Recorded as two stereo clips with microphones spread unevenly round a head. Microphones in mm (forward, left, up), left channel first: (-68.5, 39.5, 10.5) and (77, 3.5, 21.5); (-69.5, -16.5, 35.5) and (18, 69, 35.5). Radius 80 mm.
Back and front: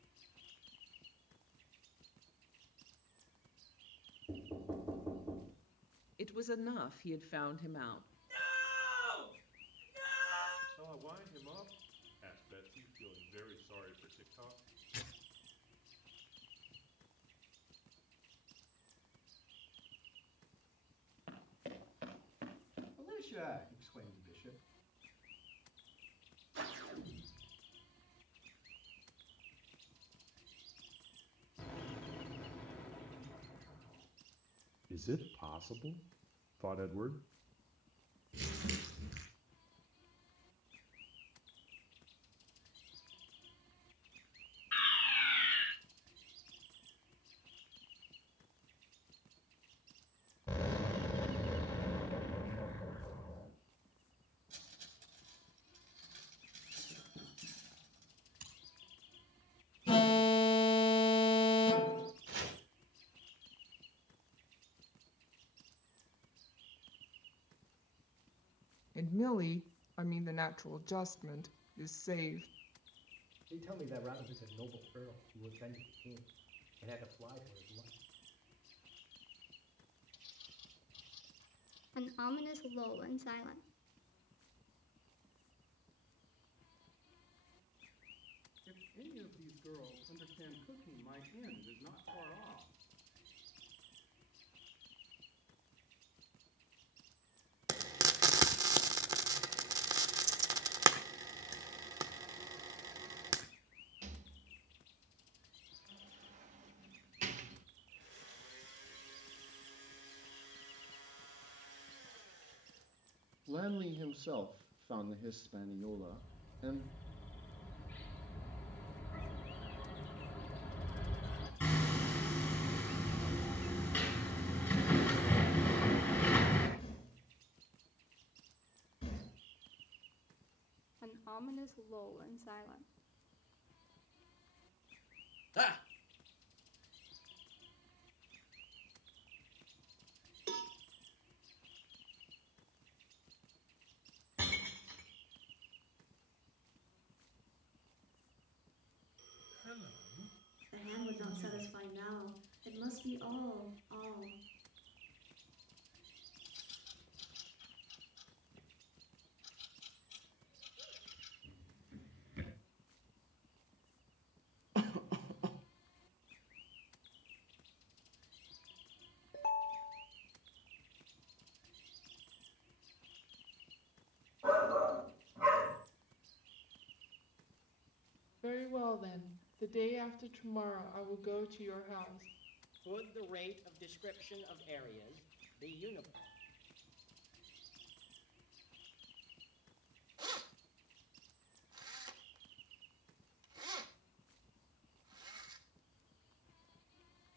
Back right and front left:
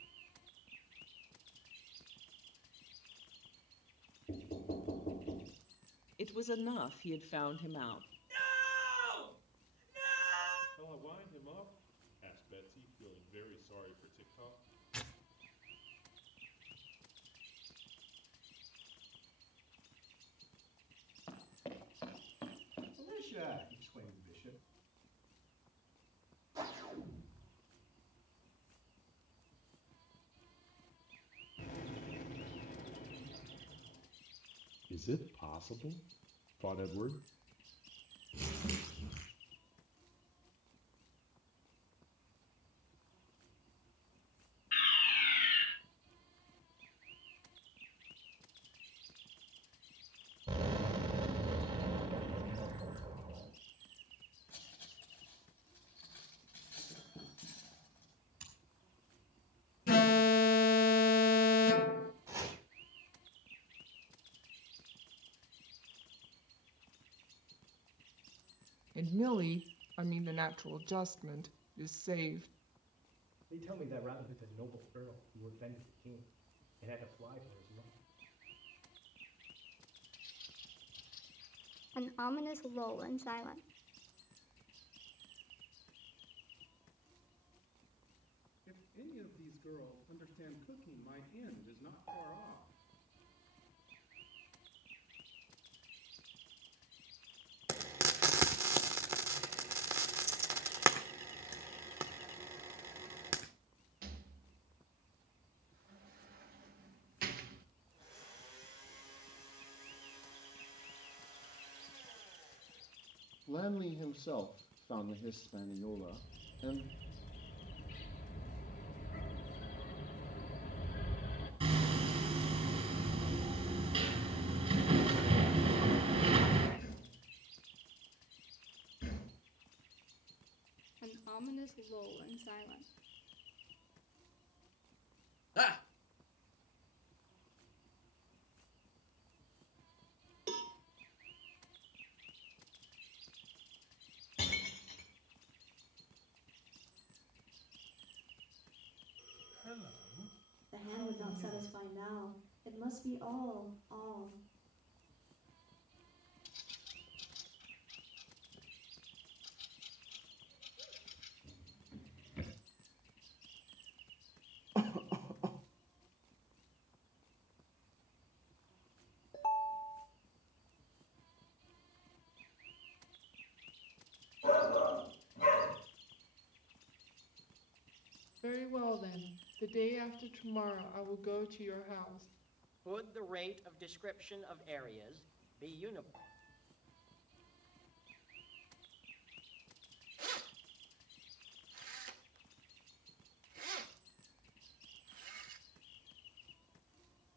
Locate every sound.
4.3 s knocking: 95° right, 2 m
6.2 s a woman speaking: 165° right, 0.9 m
8.3 s a scream: 60° left, 7 m
10.8 s a man speaking: 95° right, 3.5 m
14.9 s tearing paper: 140° left, 1.6 m
21.3 s running footsteps: 60° right, 8 m; by 22.9 s 55° right, 7 m
23.0 s a man speaking: 70° left, 8 m
26.6 s a whoosh: 25° right, 1.9 m
31.6 s an explosion: 110° right, 4 m
34.9 s a man speaking: 90° right, 0.9 m
38.3 s crumpling: 10° right, 7.5 m
44.7 s a fire alarm: 115° right, 6 m
50.5 s an explosion: 90° left, 5 m
54.5 s cutlery clinking: 60° right, 4.5 m
58.4 s scissors: 15° left, 5.5 m
59.9 s an alarm: 130° right, 0.8 m
62.3 s chopping: 30° right, 4.5 m
69.0 s a woman speaking: 100° left, 0.9 m
73.5 s a man speaking: 60° left, 2.5 m
80.1 s a bird: 130° right, 5.5 m
82.0 s a woman speaking: 150° left, 1.1 m
88.7 s a man speaking: 115° right, 6 m
92.1 s a piano: 30° right, 7.5 m
97.7 s frying: 10° right, 1.0 m
104.0 s a rattle: 25° left, 1.1 m
107.9 s a blender: 15° right, 9.5 m
113.5 s a man speaking: 75° right, 1.3 m
115.9 s a bird: 115° right, 3.5 m
121.6 s hammering: 85° left, 7.5 m
126.8 s knocking: 135° right, 6 m
131.0 s a woman speaking: 120° right, 1.0 m
135.6 s a shout: 145° right, 0.6 m
140.5 s a cowbell: 5° left, 1.7 m
144.4 s breaking glass: 90° right, 3 m
149.2 s a man speaking: 30° right, 1.7 m
150.7 s a woman speaking: 20° right, 3 m
156.4 s a bird: 145° right, 2.5 m
161.4 s a drawer: 40° right, 8 m
164.8 s a cough: 25° right, 1.3 m
169.3 s a ringtone: straight behind, 1.3 m
174.4 s a shout: 90° right, 6 m
178.4 s a woman speaking: 145° right, 2 m
182.8 s a man speaking: 125° left, 1.6 m
186.1 s a piano: 30° right, 9 m
190.2 s keys jangling: 45° left, 1.5 m